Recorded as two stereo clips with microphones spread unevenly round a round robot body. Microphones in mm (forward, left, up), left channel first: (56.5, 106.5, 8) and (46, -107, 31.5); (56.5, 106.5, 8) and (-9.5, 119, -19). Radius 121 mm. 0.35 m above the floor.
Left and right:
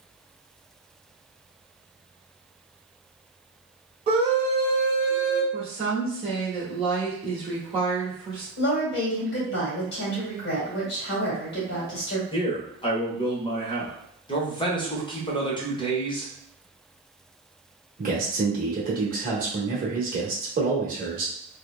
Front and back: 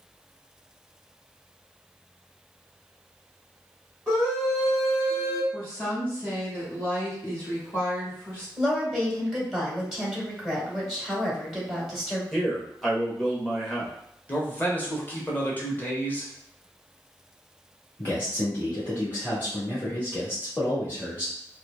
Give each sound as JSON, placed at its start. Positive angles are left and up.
{"t": 4.1, "sound": "a scream", "azimuth_deg": -125, "distance_m": 0.9}
{"t": 5.5, "sound": "a woman speaking", "azimuth_deg": -90, "distance_m": 1.4}
{"t": 8.6, "sound": "a woman speaking", "azimuth_deg": 100, "distance_m": 1.7}
{"t": 12.3, "sound": "a man speaking", "azimuth_deg": 110, "distance_m": 0.9}
{"t": 14.3, "sound": "a man speaking", "azimuth_deg": 70, "distance_m": 0.9}
{"t": 18.0, "sound": "a man speaking", "azimuth_deg": -95, "distance_m": 1.0}